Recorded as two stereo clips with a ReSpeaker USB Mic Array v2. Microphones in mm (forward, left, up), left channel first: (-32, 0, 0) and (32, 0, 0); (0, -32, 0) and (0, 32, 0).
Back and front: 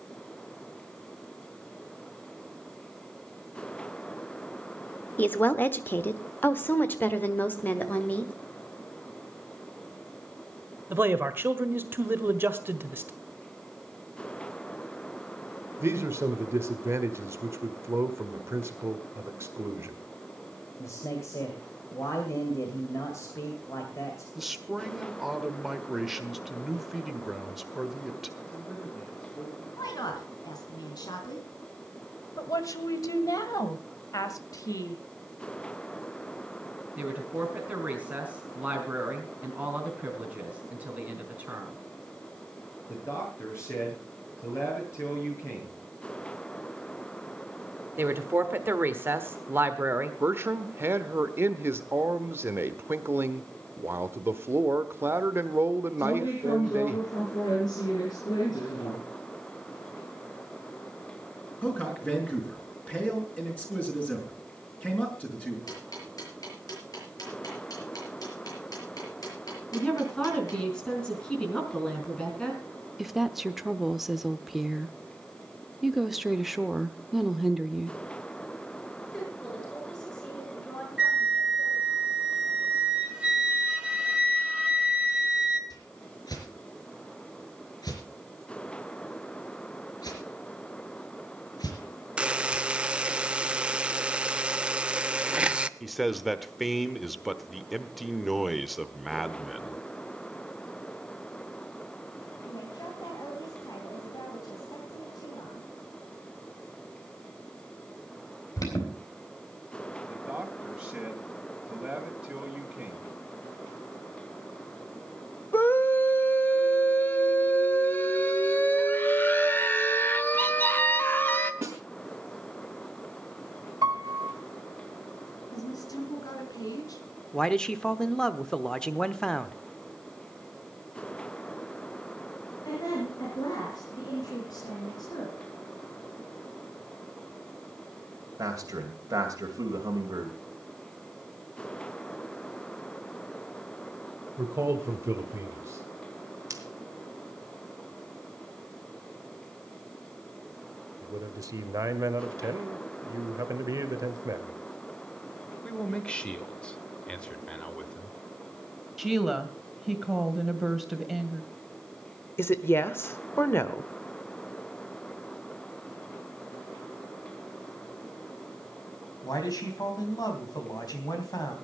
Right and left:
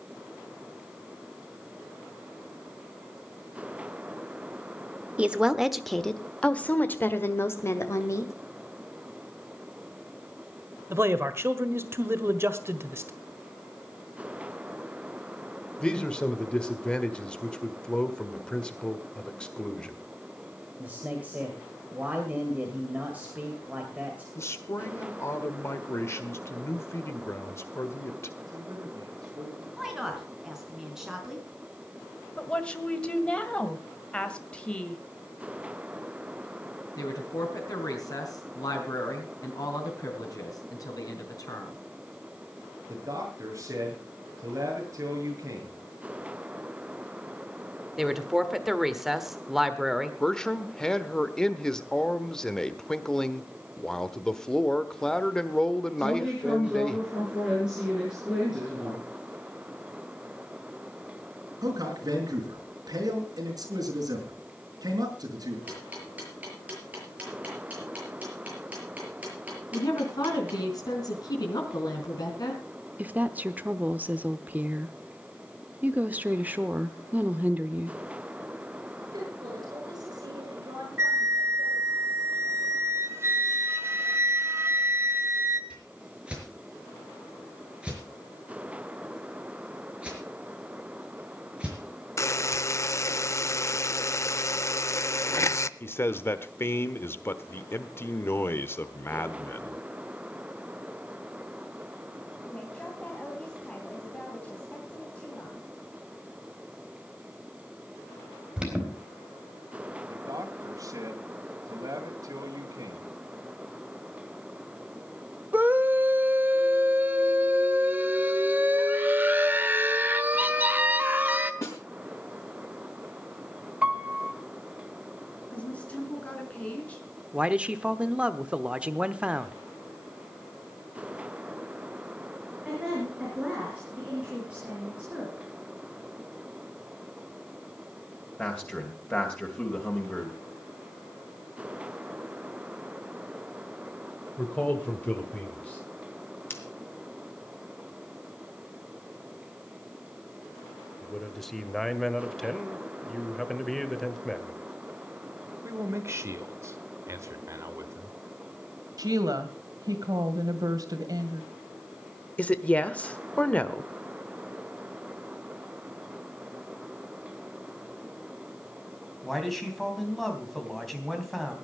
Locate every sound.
5.2 s a woman speaking: 145° left, 1.1 m; by 8.3 s 120° right, 1.8 m
10.9 s a man speaking: 50° left, 1.4 m
15.8 s a man speaking: 20° right, 1.8 m
20.8 s a man speaking: 155° left, 2.5 m
24.4 s a man speaking: 85° right, 1.5 m
28.4 s a man speaking: 100° left, 4 m
29.8 s a woman speaking: 175° left, 4 m
32.4 s a woman speaking: 160° right, 1.9 m
37.0 s a woman speaking: 70° right, 4.5 m
42.9 s a man speaking: 130° left, 6.5 m
48.0 s a woman speaking: 5° left, 1.6 m
50.2 s a man speaking: 15° right, 1.1 m
56.0 s a woman speaking: 170° left, 6 m
61.6 s a man speaking: 110° left, 5 m
65.7 s ticking: 155° left, 7 m
69.7 s a woman speaking: 105° right, 4 m
73.0 s a woman speaking: 85° left, 0.7 m
79.0 s a woman speaking: 110° left, 7 m
81.0 s a flute: 65° left, 1.8 m
85.7 s a whoosh: 165° left, 4.5 m
92.2 s a buzzer: 70° right, 0.5 m
95.8 s a man speaking: 90° right, 1.0 m
102.5 s a woman speaking: 160° right, 3 m
108.6 s an alarm: 165° left, 4 m
110.1 s a man speaking: 75° left, 2.5 m
115.5 s a scream: 140° left, 1.3 m
121.6 s a snare drum: 50° right, 5 m
123.8 s a piano: 20° left, 2 m
125.5 s a woman speaking: 160° right, 4.5 m
127.3 s a man speaking: 125° left, 0.8 m
132.7 s a woman speaking: 165° left, 5 m
138.4 s a man speaking: 25° right, 2.5 m
144.4 s a man speaking: 30° right, 1.7 m
146.5 s scissors: 40° right, 2.5 m
151.0 s a man speaking: 5° right, 1.4 m
155.6 s a man speaking: 110° left, 1.4 m
159.0 s a woman speaking: 85° left, 2 m
162.4 s a woman speaking: 150° right, 1.0 m
169.2 s a man speaking: straight behind, 3.5 m